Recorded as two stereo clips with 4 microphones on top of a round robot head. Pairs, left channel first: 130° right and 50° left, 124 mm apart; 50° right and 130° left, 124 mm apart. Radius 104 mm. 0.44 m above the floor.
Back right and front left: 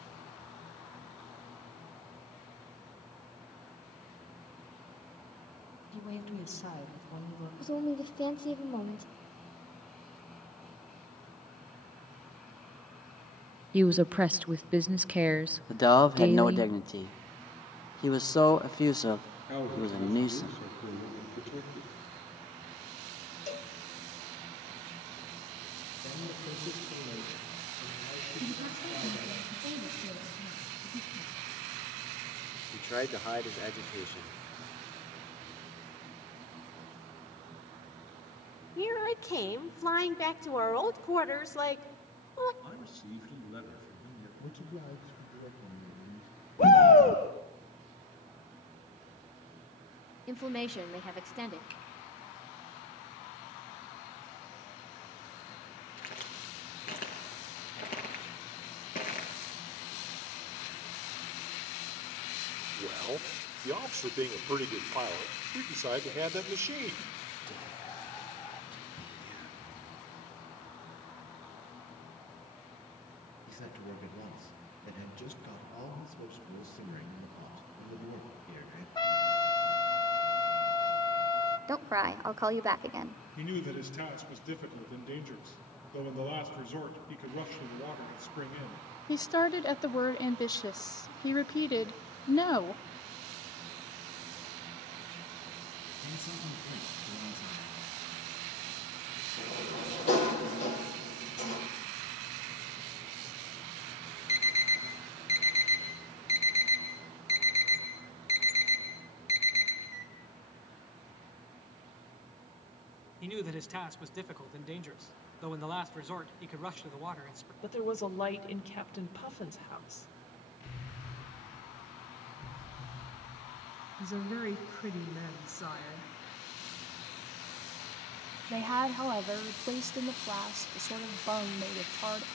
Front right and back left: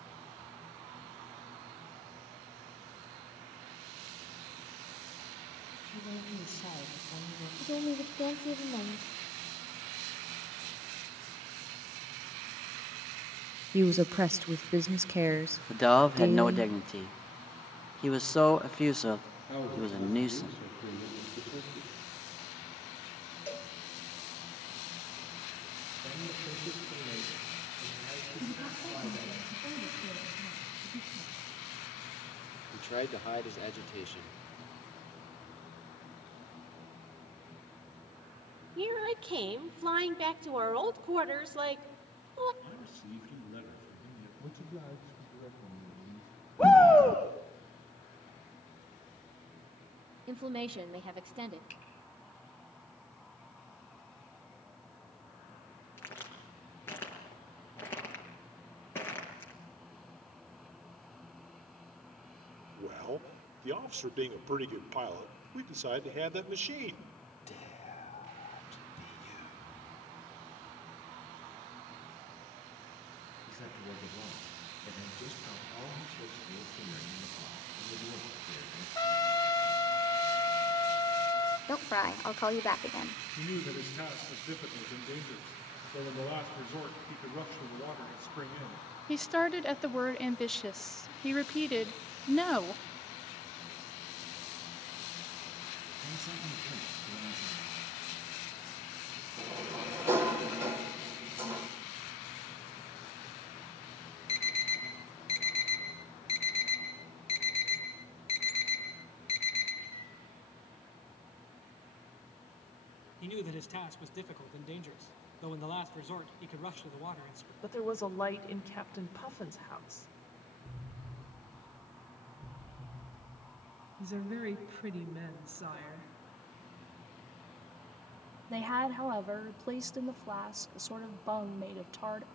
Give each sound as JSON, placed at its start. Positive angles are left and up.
{"t": 5.9, "sound": "a woman speaking", "azimuth_deg": -95, "distance_m": 3.5}
{"t": 7.6, "sound": "a woman speaking", "azimuth_deg": -90, "distance_m": 1.8}
{"t": 13.7, "sound": "a woman speaking", "azimuth_deg": 110, "distance_m": 0.7}
{"t": 15.7, "sound": "a man speaking", "azimuth_deg": -135, "distance_m": 0.8}
{"t": 19.5, "sound": "a man speaking", "azimuth_deg": -100, "distance_m": 9.0}
{"t": 23.5, "sound": "a cowbell", "azimuth_deg": -125, "distance_m": 3.0}
{"t": 26.0, "sound": "a man speaking", "azimuth_deg": -155, "distance_m": 7.5}
{"t": 28.4, "sound": "a woman speaking", "azimuth_deg": -130, "distance_m": 5.5}
{"t": 32.7, "sound": "a man speaking", "azimuth_deg": -60, "distance_m": 1.4}
{"t": 38.8, "sound": "a woman speaking", "azimuth_deg": 170, "distance_m": 1.4}
{"t": 42.6, "sound": "a man speaking", "azimuth_deg": -70, "distance_m": 7.0}
{"t": 44.4, "sound": "a man speaking", "azimuth_deg": -120, "distance_m": 2.5}
{"t": 46.6, "sound": "a shout", "azimuth_deg": -130, "distance_m": 2.5}
{"t": 50.3, "sound": "a woman speaking", "azimuth_deg": 140, "distance_m": 1.3}
{"t": 51.7, "sound": "a finger snap", "azimuth_deg": -80, "distance_m": 6.0}
{"t": 56.0, "sound": "a crack", "azimuth_deg": -125, "distance_m": 5.0}
{"t": 62.8, "sound": "a man speaking", "azimuth_deg": 120, "distance_m": 1.5}
{"t": 67.5, "sound": "whispering", "azimuth_deg": -80, "distance_m": 4.0}
{"t": 73.5, "sound": "a man speaking", "azimuth_deg": -135, "distance_m": 9.0}
{"t": 79.0, "sound": "a trumpet", "azimuth_deg": -95, "distance_m": 1.2}
{"t": 81.7, "sound": "a woman speaking", "azimuth_deg": 0, "distance_m": 1.0}
{"t": 83.4, "sound": "a man speaking", "azimuth_deg": -125, "distance_m": 6.5}
{"t": 89.1, "sound": "a woman speaking", "azimuth_deg": -135, "distance_m": 0.8}
{"t": 96.0, "sound": "a man speaking", "azimuth_deg": -170, "distance_m": 7.5}
{"t": 99.4, "sound": "a sliding door", "azimuth_deg": -160, "distance_m": 5.5}
{"t": 104.3, "sound": "an alarm", "azimuth_deg": -90, "distance_m": 7.0}
{"t": 109.8, "sound": "a microwave", "azimuth_deg": -105, "distance_m": 3.5}
{"t": 113.2, "sound": "a man speaking", "azimuth_deg": -35, "distance_m": 1.7}
{"t": 117.6, "sound": "a woman speaking", "azimuth_deg": -120, "distance_m": 2.5}
{"t": 120.7, "sound": "an explosion", "azimuth_deg": -160, "distance_m": 7.5}
{"t": 124.0, "sound": "a woman speaking", "azimuth_deg": 165, "distance_m": 3.5}
{"t": 128.5, "sound": "a woman speaking", "azimuth_deg": 95, "distance_m": 0.9}